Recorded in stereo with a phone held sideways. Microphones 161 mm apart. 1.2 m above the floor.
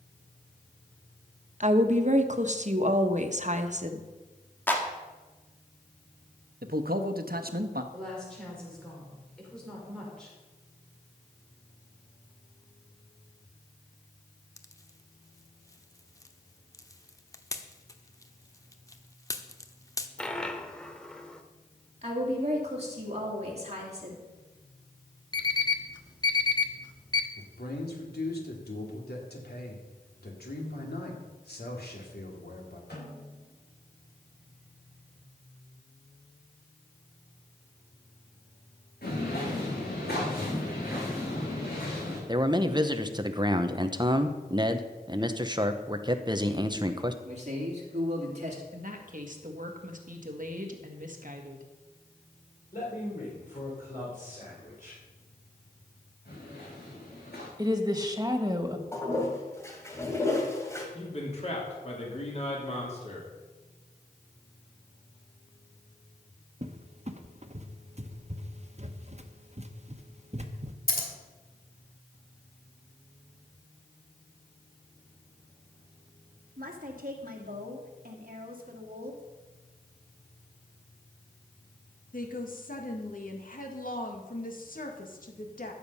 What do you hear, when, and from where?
1.6 s a woman speaking: 50° right (ahead or behind), 1.1 m
4.7 s a clap: 10° left (ahead or behind), 1.7 m
6.6 s a man speaking: 70° right (ahead or behind), 1.0 m
7.9 s a woman speaking: 5° left (ahead or behind), 4.5 m
14.6 s a pop: 20° left (ahead or behind), 0.8 m
20.2 s a dropped coin: 5° left (ahead or behind), 0.9 m
22.0 s a woman speaking: 45° right (ahead or behind), 3 m
25.3 s an alarm clock: 25° left (ahead or behind), 1.0 m
27.4 s a man speaking: 80° left, 3 m
32.9 s a snare drum: 85° left, 6.5 m
39.0 s footsteps: 80° left, 6 m; by 42.2 s 65° left (ahead or behind), 6 m
42.3 s a man speaking: 25° right (ahead or behind), 0.8 m
47.2 s a man speaking: 45° right (ahead or behind), 3 m
48.7 s a woman speaking: 55° right (ahead or behind), 1.7 m
52.7 s a man speaking: 55° left (ahead or behind), 3.5 m
56.2 s footsteps: 75° left (ahead or behind), 6 m; by 57.5 s 80° left, 6 m
57.6 s a woman speaking: 25° right (ahead or behind), 1.6 m
58.9 s a toilet flushing: 15° left (ahead or behind), 2 m
61.0 s a man speaking: 40° left (ahead or behind), 3 m
66.6 s a cupboard door: 45° right (ahead or behind), 0.9 m
70.9 s scissors: 65° left (ahead or behind), 2.5 m
76.6 s a woman speaking: 60° right (ahead or behind), 2 m
82.1 s a woman speaking: 60° left (ahead or behind), 2.0 m